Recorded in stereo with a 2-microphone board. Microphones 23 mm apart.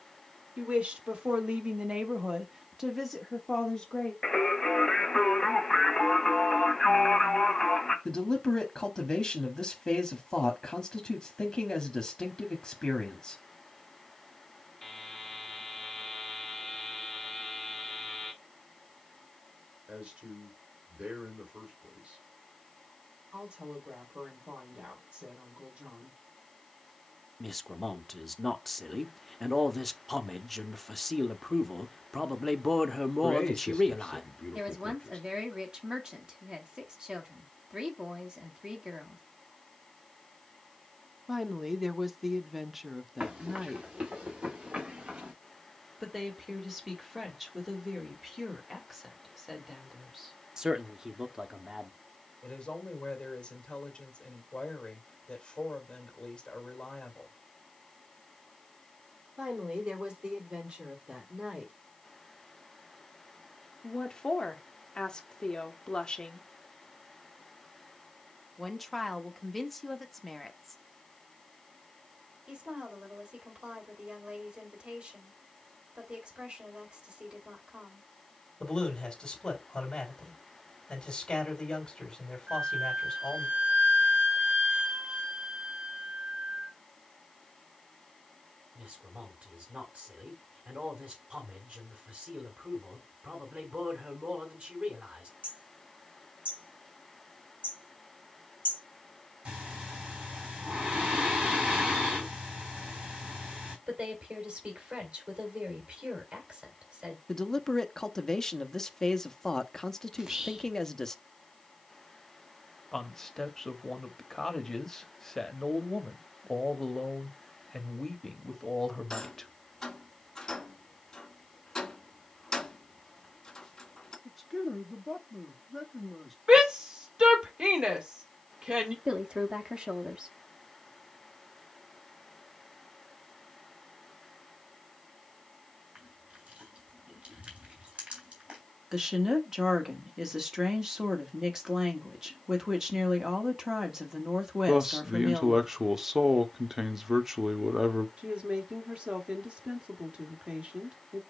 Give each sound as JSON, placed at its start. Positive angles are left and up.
{"t": 0.6, "sound": "a woman speaking", "side_deg": -70, "distance_m": 1.4}
{"t": 4.2, "sound": "singing", "side_deg": 20, "distance_m": 1.6}
{"t": 8.1, "sound": "a man speaking", "side_deg": 30, "distance_m": 1.0}
{"t": 14.8, "sound": "a buzzer", "side_deg": 15, "distance_m": 1.4}
{"t": 19.9, "sound": "a man speaking", "side_deg": -70, "distance_m": 2.5}
{"t": 23.3, "sound": "a woman speaking", "side_deg": -75, "distance_m": 2.5}
{"t": 27.4, "sound": "a man speaking", "side_deg": 5, "distance_m": 0.6}
{"t": 33.2, "sound": "a man speaking", "side_deg": 40, "distance_m": 0.9}
{"t": 34.5, "sound": "a woman speaking", "side_deg": -35, "distance_m": 1.3}
{"t": 41.3, "sound": "a woman speaking", "side_deg": -5, "distance_m": 0.5}
{"t": 43.2, "sound": "running footsteps", "side_deg": -75, "distance_m": 2.5}
{"t": 46.0, "sound": "a woman speaking", "side_deg": -10, "distance_m": 1.3}
{"t": 50.6, "sound": "a man speaking", "side_deg": -30, "distance_m": 0.7}
{"t": 52.4, "sound": "a woman speaking", "side_deg": 50, "distance_m": 2.0}
{"t": 59.4, "sound": "a woman speaking", "side_deg": -60, "distance_m": 2.0}
{"t": 63.8, "sound": "a woman speaking", "side_deg": 40, "distance_m": 0.9}
{"t": 68.6, "sound": "a woman speaking", "side_deg": 5, "distance_m": 0.9}
{"t": 72.5, "sound": "a woman speaking", "side_deg": -65, "distance_m": 2.5}
{"t": 78.6, "sound": "a man speaking", "side_deg": 35, "distance_m": 2.0}
{"t": 82.5, "sound": "a flute", "side_deg": -80, "distance_m": 1.3}
{"t": 88.8, "sound": "a man speaking", "side_deg": -75, "distance_m": 2.5}
{"t": 95.4, "sound": "hammering", "side_deg": -75, "distance_m": 2.5}
{"t": 99.5, "sound": "breathing", "side_deg": -80, "distance_m": 3.0}
{"t": 103.9, "sound": "a woman speaking", "side_deg": -70, "distance_m": 3.0}
{"t": 107.3, "sound": "a man speaking", "side_deg": 25, "distance_m": 0.6}
{"t": 110.2, "sound": "whispering", "side_deg": -25, "distance_m": 0.6}
{"t": 112.9, "sound": "a man speaking", "side_deg": 20, "distance_m": 0.9}
{"t": 119.1, "sound": "a rattle", "side_deg": 30, "distance_m": 1.8}
{"t": 124.2, "sound": "a man speaking", "side_deg": 0, "distance_m": 1.2}
{"t": 126.5, "sound": "a shout", "side_deg": -45, "distance_m": 1.6}
{"t": 129.1, "sound": "a woman speaking", "side_deg": -40, "distance_m": 0.9}
{"t": 135.9, "sound": "crushing", "side_deg": -75, "distance_m": 3.0}
{"t": 138.9, "sound": "a woman speaking", "side_deg": -20, "distance_m": 1.1}
{"t": 144.7, "sound": "a man speaking", "side_deg": -20, "distance_m": 0.6}
{"t": 148.2, "sound": "a woman speaking", "side_deg": -55, "distance_m": 1.5}